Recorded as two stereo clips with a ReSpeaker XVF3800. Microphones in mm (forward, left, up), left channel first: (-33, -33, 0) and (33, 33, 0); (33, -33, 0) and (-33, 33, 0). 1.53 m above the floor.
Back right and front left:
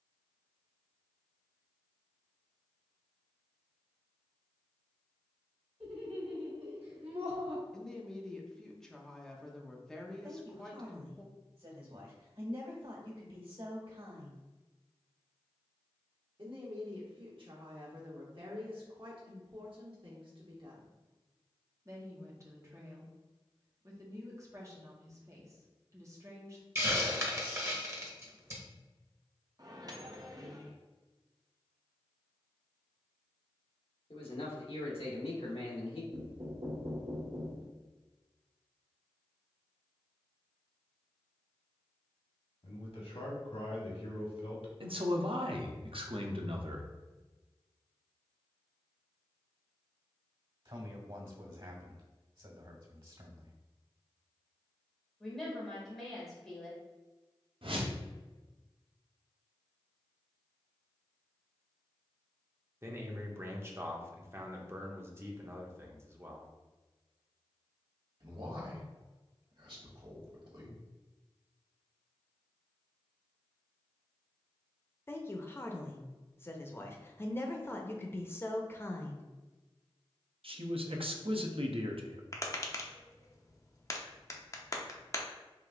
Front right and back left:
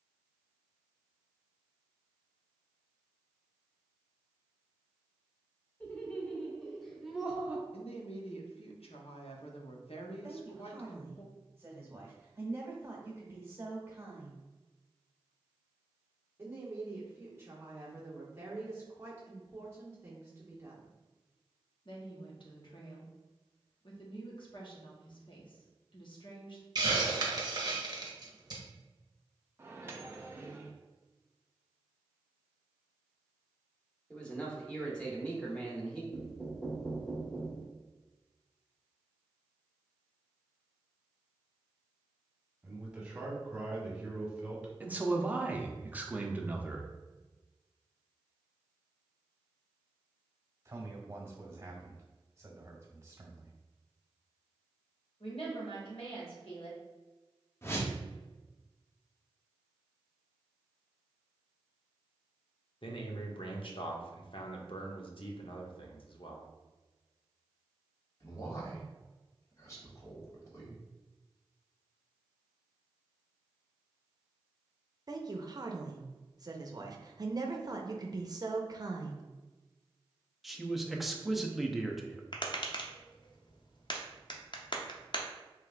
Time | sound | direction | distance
5.8 | laughter | 25° left | 1.9 m
7.7 | a woman speaking | 50° right | 0.7 m
10.2 | a man speaking | 70° left | 1.5 m
16.4 | a woman speaking | 75° left | 0.9 m
21.9 | a woman speaking | 10° right | 1.0 m
26.8 | a hiss | 100° left | 0.9 m
29.6 | a microwave | 80° left | 0.5 m
34.1 | a man speaking | 125° right | 1.2 m
36.1 | knocking | 40° left | 1.1 m
42.6 | a man speaking | 145° right | 1.2 m
44.8 | a man speaking | 65° left | 0.6 m
50.6 | a man speaking | 75° left | 1.5 m
55.2 | a woman speaking | 50° right | 2.0 m
57.6 | a whoosh | 20° left | 0.6 m
62.8 | a man speaking | 20° right | 0.7 m
68.2 | a man speaking | 10° left | 1.5 m
75.1 | a man speaking | 165° left | 0.6 m
80.4 | a man speaking | 45° left | 0.6 m
82.3 | tapping | 80° right | 0.6 m